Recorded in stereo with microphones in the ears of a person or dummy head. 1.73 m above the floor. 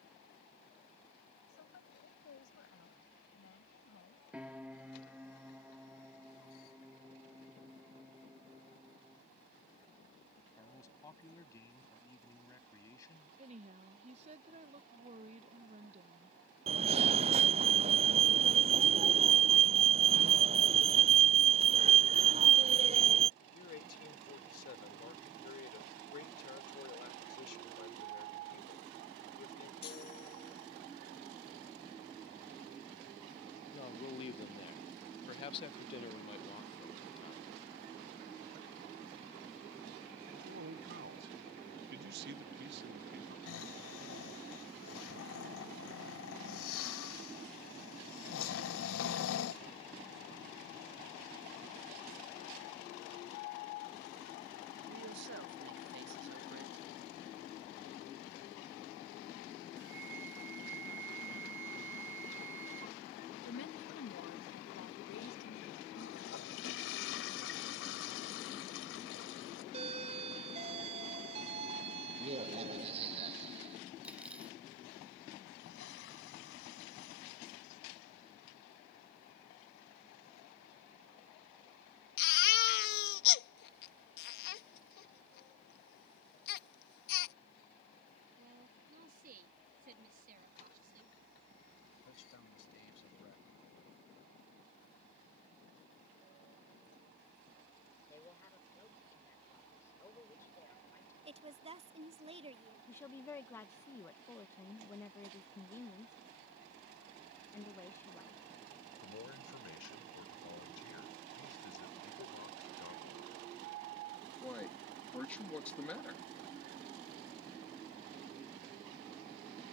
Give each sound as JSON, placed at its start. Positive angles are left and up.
{"t": 1.5, "sound": "a woman speaking", "side_deg": 75}
{"t": 4.3, "sound": "a piano", "side_deg": -5}
{"t": 10.6, "sound": "a man speaking", "side_deg": 20}
{"t": 13.4, "sound": "a woman speaking", "side_deg": -35}
{"t": 16.7, "sound": "a fire alarm", "side_deg": -30}
{"t": 23.4, "sound": "a man speaking", "side_deg": 55}
{"t": 29.8, "sound": "a chime", "side_deg": 35}
{"t": 33.7, "sound": "a man speaking", "side_deg": 30}
{"t": 40.4, "sound": "a man speaking", "side_deg": -60}
{"t": 43.5, "sound": "snoring", "side_deg": 80}
{"t": 54.8, "sound": "a woman speaking", "side_deg": -55}
{"t": 59.8, "sound": "a flute", "side_deg": -60}
{"t": 63.5, "sound": "a woman speaking", "side_deg": 75}
{"t": 66.0, "sound": "a toilet flushing", "side_deg": 80}
{"t": 69.7, "sound": "a doorbell", "side_deg": -35}
{"t": 74.0, "sound": "cutlery clinking", "side_deg": -5}
{"t": 75.6, "sound": "a toilet flushing", "side_deg": 70}
{"t": 82.2, "sound": "a baby crying", "side_deg": 60}
{"t": 88.4, "sound": "a woman speaking", "side_deg": -50}
{"t": 92.0, "sound": "a man speaking", "side_deg": 75}
{"t": 98.1, "sound": "a man speaking", "side_deg": 15}
{"t": 101.2, "sound": "a woman speaking", "side_deg": -25}
{"t": 102.9, "sound": "a woman speaking", "side_deg": 20}
{"t": 109.0, "sound": "a man speaking", "side_deg": 80}
{"t": 114.4, "sound": "a man speaking", "side_deg": 10}